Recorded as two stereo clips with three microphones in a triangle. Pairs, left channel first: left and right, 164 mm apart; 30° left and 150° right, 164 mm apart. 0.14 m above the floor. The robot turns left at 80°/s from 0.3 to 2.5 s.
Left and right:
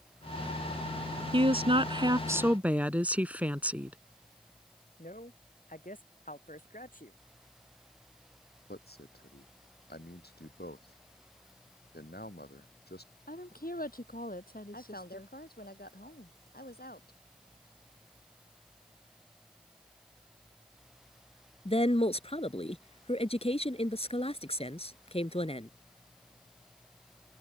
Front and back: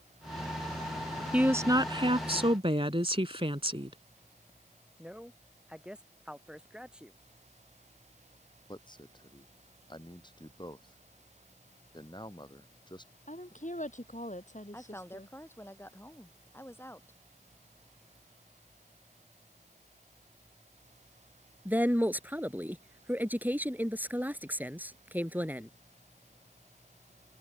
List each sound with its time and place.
1.3 s a woman speaking: 70° right; by 4.0 s 165° right
5.0 s a man speaking: 125° left
8.7 s a man speaking: 90° left
13.3 s a woman speaking: 65° left
14.7 s a woman speaking: 105° left
21.6 s a woman speaking: 135° left